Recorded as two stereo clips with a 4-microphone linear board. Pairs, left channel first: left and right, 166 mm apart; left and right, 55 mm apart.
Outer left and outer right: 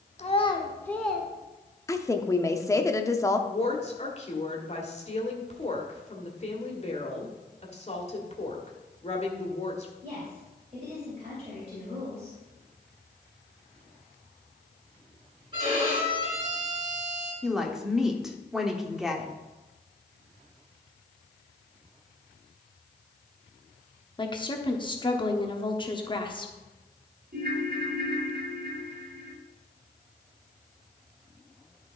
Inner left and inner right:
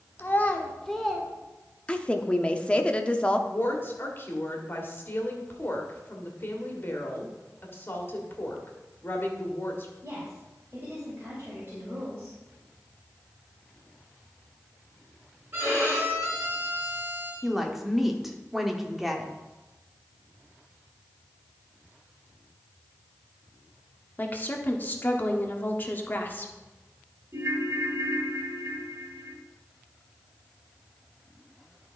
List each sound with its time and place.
0.2 s a child speaking: 40° left (ahead or behind), 1.0 m; by 1.3 s 5° right (ahead or behind), 1.2 m
1.9 s a woman speaking: 20° left (ahead or behind), 0.7 m
3.5 s a woman speaking: 40° left (ahead or behind), 1.7 m
10.0 s a woman speaking: 40° right (ahead or behind), 3 m
15.5 s a violin: 30° right (ahead or behind), 4 m
17.4 s a woman speaking: centre (ahead or behind), 1.1 m
24.2 s a woman speaking: 30° left (ahead or behind), 1.1 m
27.3 s a ringtone: 65° right (ahead or behind), 1.1 m